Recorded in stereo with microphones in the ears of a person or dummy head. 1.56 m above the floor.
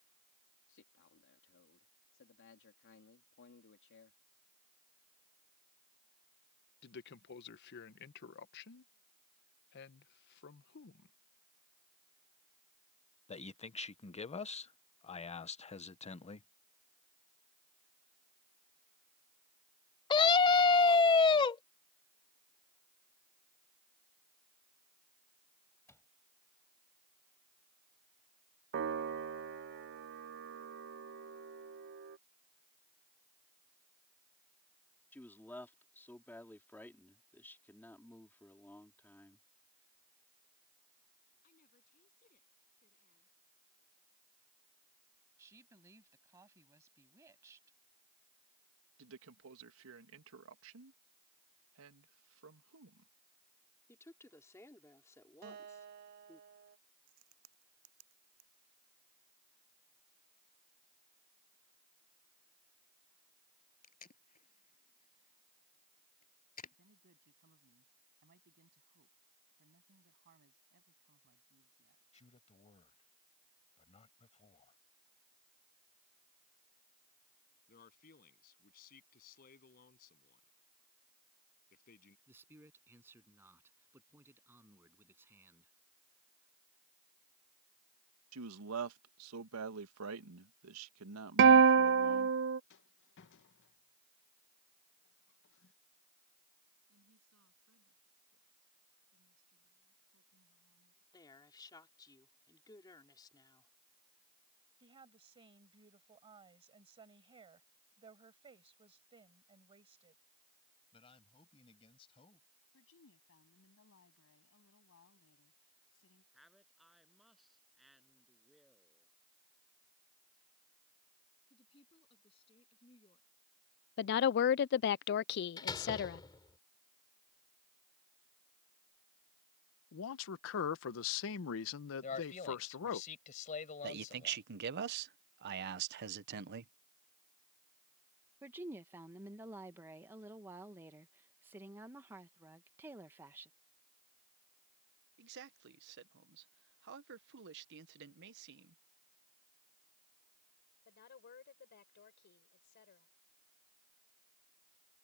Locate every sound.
0.7 s a man speaking: 60° left (ahead or behind)
6.8 s a man speaking: 60° left (ahead or behind)
13.3 s a man speaking: 30° left (ahead or behind)
20.1 s a scream: 25° left (ahead or behind)
25.9 s a cupboard door: 10° left (ahead or behind)
28.7 s a piano: 55° right (ahead or behind)
35.1 s a man speaking: 10° left (ahead or behind)
41.4 s a woman speaking: 45° left (ahead or behind)
45.4 s a woman speaking: 20° right (ahead or behind)
49.0 s a man speaking: 75° right (ahead or behind)
53.9 s a woman speaking: 15° left (ahead or behind)
55.4 s a guitar: 55° right (ahead or behind)
57.1 s a crack: 85° right
63.8 s tape being pulled: 40° left (ahead or behind)
66.7 s a man speaking: 55° right (ahead or behind)
72.1 s a man speaking: 30° left (ahead or behind)
77.7 s a man speaking: 50° left (ahead or behind)
82.3 s a man speaking: 15° right (ahead or behind)
88.3 s a man speaking: 85° right
91.4 s a guitar: 60° right (ahead or behind)
92.7 s a rattle: 60° left (ahead or behind)
96.9 s a woman speaking: 85° right
101.1 s a woman speaking: 20° left (ahead or behind)
104.8 s a woman speaking: 30° right (ahead or behind)
110.9 s a man speaking: 25° left (ahead or behind)
112.7 s a woman speaking: 75° left (ahead or behind)
116.3 s a man speaking: centre (ahead or behind)
121.5 s a woman speaking: 30° left (ahead or behind)
124.0 s a woman speaking: 55° left (ahead or behind)
125.6 s a door slam: 20° left (ahead or behind)
129.9 s a man speaking: 70° left (ahead or behind)
132.0 s a man speaking: 40° left (ahead or behind)
133.8 s a man speaking: 55° right (ahead or behind)
138.4 s a woman speaking: 15° right (ahead or behind)
145.2 s a man speaking: 60° right (ahead or behind)
150.8 s a woman speaking: 55° left (ahead or behind)